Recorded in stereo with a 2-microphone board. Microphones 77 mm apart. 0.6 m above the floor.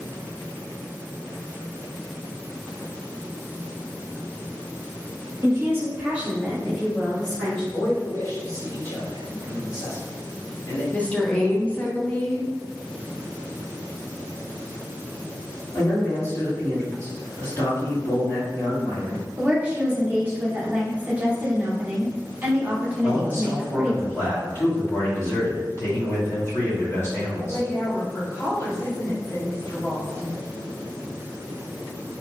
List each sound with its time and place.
5.4 s a woman speaking: 35° right (ahead or behind), 0.9 m; by 7.6 s 15° left (ahead or behind), 1.1 m
7.7 s a man speaking: 50° left (ahead or behind), 2.0 m
10.9 s a woman speaking: 15° left (ahead or behind), 0.6 m
15.7 s a man speaking: 40° left (ahead or behind), 1.9 m
19.4 s a woman speaking: 20° right (ahead or behind), 1.0 m
23.0 s a man speaking: 35° left (ahead or behind), 1.2 m
27.5 s a woman speaking: 40° left (ahead or behind), 1.5 m